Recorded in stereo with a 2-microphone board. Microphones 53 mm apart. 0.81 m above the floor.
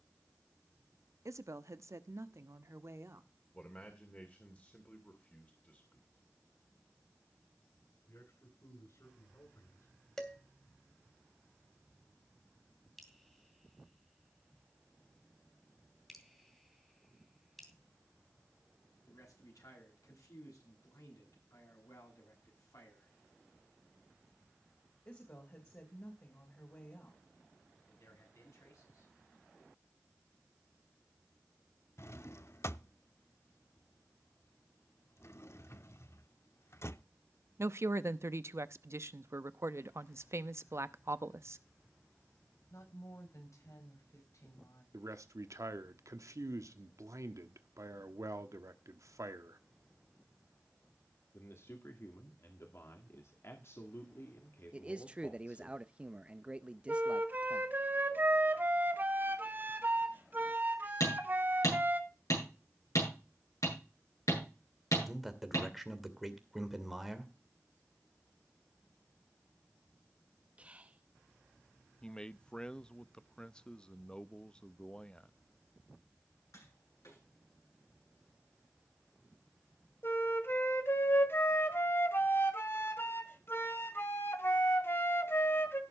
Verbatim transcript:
Isabel had said nothing on her way up. But imagination simply refused to speak. The extra food is certainly helping. The rest retired, confused and blinded by our well-directed fire. Isabel had said nothing on her way up. Could there have been traces? No fewer than thirty-two expeditions were recorded on his famous black obelisk. Not more than ten or fifteen miles. The rest retired, confused and blinded by our well-directed fire. Then the superhuman and divine is absolutely incapable. It is true that he was out of humor and greatly disliked tact. Isn't that the direction of the great Grimpen Mire? He made friends with the princes and nobles of the land.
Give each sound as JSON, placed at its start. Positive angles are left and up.
{"t": 1.2, "sound": "a woman speaking", "side_deg": -70, "distance_m": 0.8}
{"t": 3.5, "sound": "a man speaking", "side_deg": 30, "distance_m": 2.0}
{"t": 8.1, "sound": "a man speaking", "side_deg": 60, "distance_m": 9.5}
{"t": 10.2, "sound": "dishes clattering", "side_deg": 10, "distance_m": 2.5}
{"t": 13.0, "sound": "dripping", "side_deg": 5, "distance_m": 2.5}
{"t": 19.1, "sound": "a man speaking", "side_deg": 85, "distance_m": 8.0}
{"t": 25.1, "sound": "a woman speaking", "side_deg": 45, "distance_m": 3.0}
{"t": 27.9, "sound": "a man speaking", "side_deg": 75, "distance_m": 8.5}
{"t": 32.0, "sound": "a drawer", "side_deg": 55, "distance_m": 0.5}
{"t": 37.6, "sound": "a woman speaking", "side_deg": -55, "distance_m": 0.7}
{"t": 42.7, "sound": "a woman speaking", "side_deg": 75, "distance_m": 5.5}
{"t": 44.9, "sound": "a man speaking", "side_deg": -75, "distance_m": 1.3}
{"t": 51.3, "sound": "a man speaking", "side_deg": 50, "distance_m": 2.0}
{"t": 54.7, "sound": "a man speaking", "side_deg": -20, "distance_m": 0.6}
{"t": 56.9, "sound": "a flute", "side_deg": -40, "distance_m": 1.8}
{"t": 61.0, "sound": "hammering", "side_deg": 80, "distance_m": 9.5}
{"t": 65.1, "sound": "a man speaking", "side_deg": 0, "distance_m": 2.0}
{"t": 70.6, "sound": "whispering", "side_deg": -25, "distance_m": 1.1}
{"t": 72.0, "sound": "a man speaking", "side_deg": 15, "distance_m": 0.6}
{"t": 76.5, "sound": "tapping", "side_deg": 80, "distance_m": 9.5}
{"t": 80.0, "sound": "a flute", "side_deg": 45, "distance_m": 1.6}